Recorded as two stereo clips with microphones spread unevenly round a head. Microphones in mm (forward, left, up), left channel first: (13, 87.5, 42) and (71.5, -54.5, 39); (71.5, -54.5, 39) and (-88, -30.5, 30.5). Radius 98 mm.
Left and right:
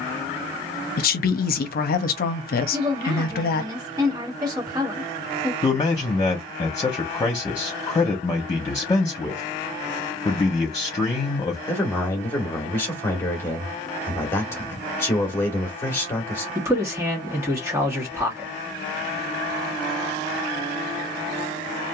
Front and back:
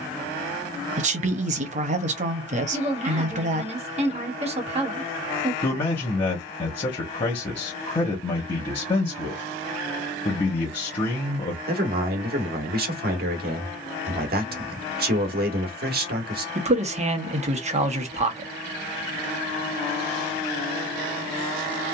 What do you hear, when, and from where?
1.0 s a woman speaking: 130° left, 0.8 m
2.7 s a woman speaking: 140° right, 1.6 m
5.6 s a man speaking: 50° left, 0.9 m
11.7 s a man speaking: 170° right, 1.5 m
16.6 s a man speaking: 140° right, 1.2 m